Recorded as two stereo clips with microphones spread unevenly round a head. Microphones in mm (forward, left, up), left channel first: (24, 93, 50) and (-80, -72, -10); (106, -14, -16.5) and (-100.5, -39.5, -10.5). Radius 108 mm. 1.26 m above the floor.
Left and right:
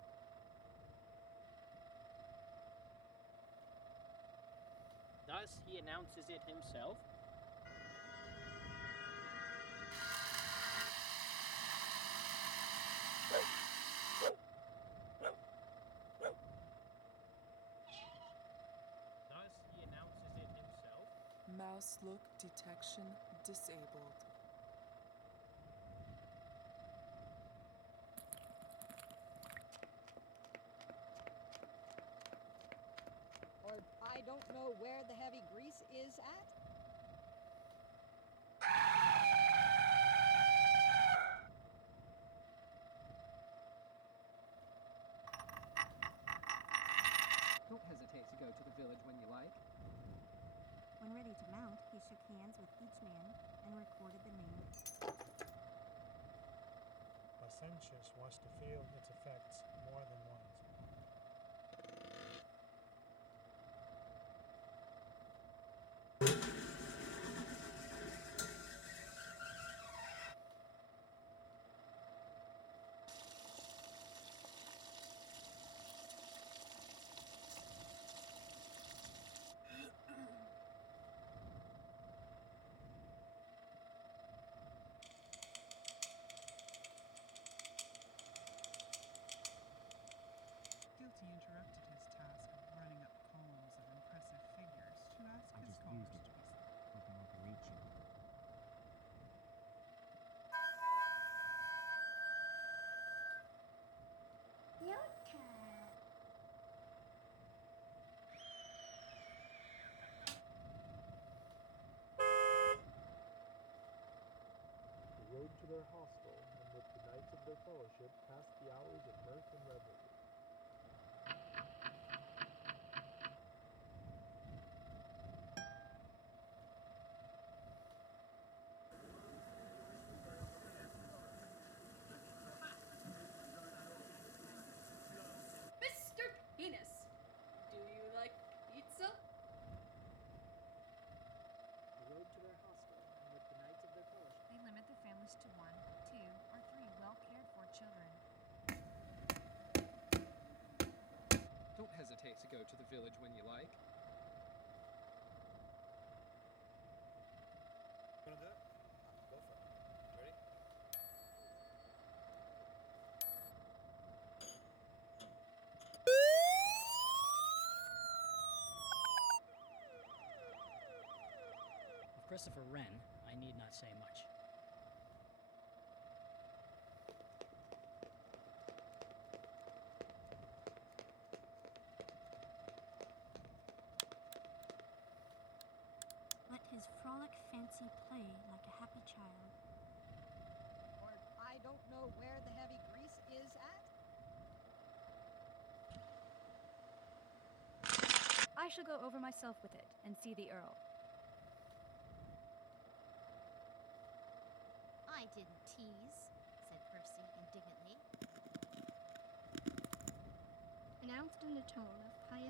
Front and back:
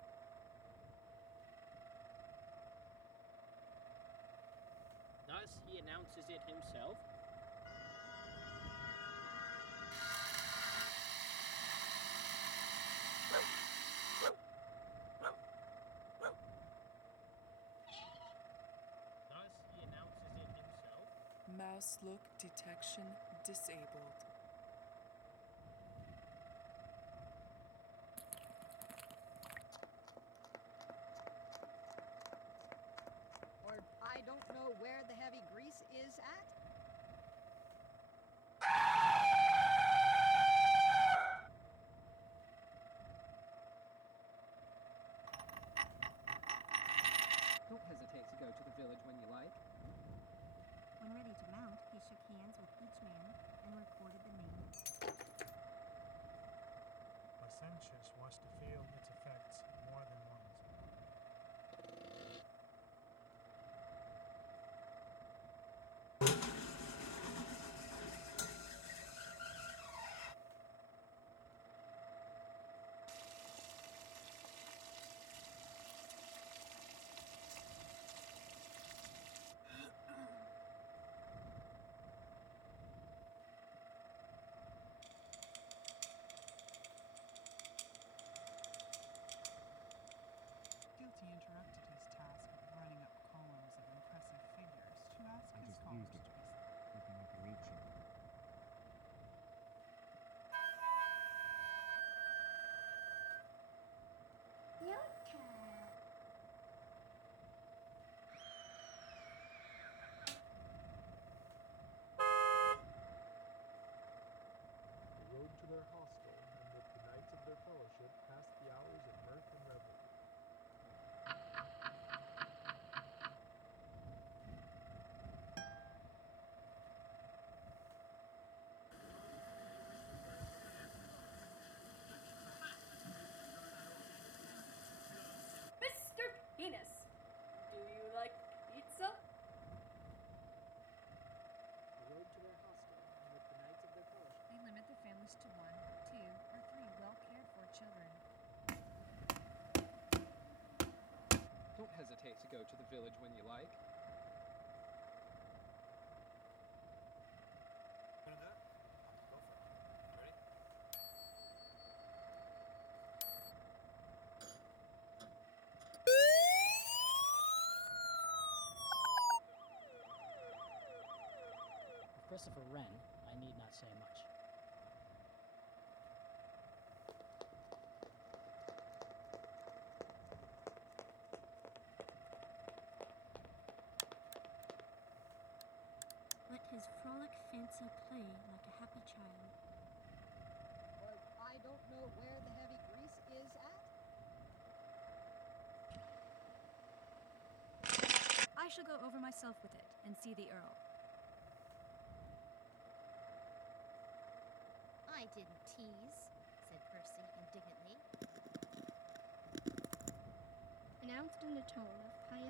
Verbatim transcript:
Thus he announces it himself. Thus he announces it himself. Mouse look detection disabled. Or I don't know where the heavy grease is at. Don't hesitate to go to the village when you like. When ready to mount, he shook hands with each man and recorded the name. Licentious was to feel its effects more than once. Guilty interrupted his task of running up columns of impressive figures to ask I his scholars to be looking like a reaching. Your turn. They rode to their hostel, and with the knights of their fellowship passed the hours of mirth and revelry. Penis, do you like pizza? They rode to their hostel, and with the knights of their fellowship. They limit their families to one, two, or three well-cared-for children. Don't hesitate to go to the village when you like. Go for it. Ready? Christopher Wren, I need not say much. Let his frolic fancy play like a happy child. Or I don't know where the heavy grease is at. I shall go over myself with it and see the Earl. I didn't tease, said Percy indignantly. Announced in a tone of pious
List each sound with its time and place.
5.3 s a man speaking: 150° left; by 7.0 s 115° left
7.7 s a car horn: 20° left
9.9 s sawing: 135° right
13.3 s a dog barking: 175° right
17.9 s a squeak: 55° right
19.3 s a man speaking: 35° left
21.5 s a woman speaking: 50° right
28.2 s dripping: 85° right
29.7 s running footsteps: 65° right; by 34.6 s 75° right
33.6 s a woman speaking: 15° right
38.6 s a scream: 85° right
45.3 s a dropped coin: 115° right
47.7 s a man speaking: 40° left
51.0 s a woman speaking: 160° left
54.7 s breaking glass: 15° left
57.4 s a man speaking: straight behind
61.7 s sawing: 75° left
66.2 s a drill: 15° left
73.1 s boiling: 170° left
79.6 s throat clearing: 165° right
85.0 s typing on a keyboard: 145° left
91.0 s a woman speaking: 20° left
95.5 s a man speaking: 130° right
100.5 s a flute: 125° left
104.8 s a child speaking: 145° right
108.3 s laughter: straight behind
110.3 s a snare drum: 135° right
112.2 s a car horn: 175° right
115.2 s a man speaking: 10° right
121.3 s ticking: straight behind
125.6 s a guitar: 150° right
128.9 s frying: 10° right
135.8 s a shout: 75° right
142.0 s a man speaking: 150° right
144.5 s a woman speaking: 130° right
148.7 s knocking: 160° right
151.8 s a man speaking: 90° left
158.3 s a bicycle bell: 15° left
164.4 s a rattle: 115° left
166.1 s a siren: 35° right; by 169.4 s 70° right
169.5 s an alarm: 60° right
172.2 s a man speaking: 55° left
177.1 s running footsteps: 60° right; by 184.9 s 80° right
184.0 s a crack: 100° right
186.5 s a woman speaking: 55° left
191.0 s a woman speaking: 80° left
195.9 s crumpling: 140° right
198.6 s a woman speaking: 150° left
205.1 s a woman speaking: 125° right
208.1 s chewing: 105° right
211.0 s a woman speaking: 135° right